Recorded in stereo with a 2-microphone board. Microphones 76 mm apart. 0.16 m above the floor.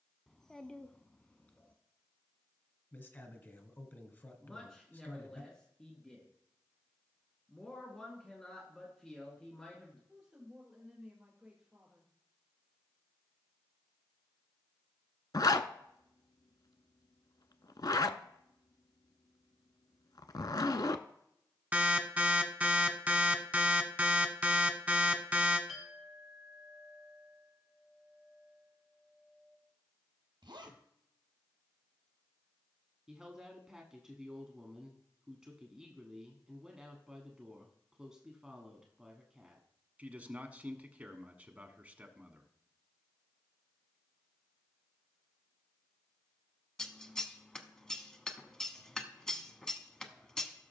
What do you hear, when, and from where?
0.3 s a child speaking: 5° left (ahead or behind), 0.6 m; by 1.8 s 20° left (ahead or behind), 0.9 m
2.9 s a man speaking: 25° left (ahead or behind), 1.3 m
4.4 s a man speaking: 10° left (ahead or behind), 1.8 m
10.1 s a woman speaking: 10° right (ahead or behind), 5 m
15.3 s a zipper: 60° left (ahead or behind), 0.5 m
21.7 s an alarm: 20° right (ahead or behind), 1.0 m
25.7 s a clink: 5° left (ahead or behind), 1.3 m
30.4 s a zipper: 75° right (ahead or behind), 1.5 m
33.1 s a woman speaking: 5° right (ahead or behind), 1.2 m
40.0 s a man speaking: 15° right (ahead or behind), 1.2 m
46.8 s scissors: 10° left (ahead or behind), 0.9 m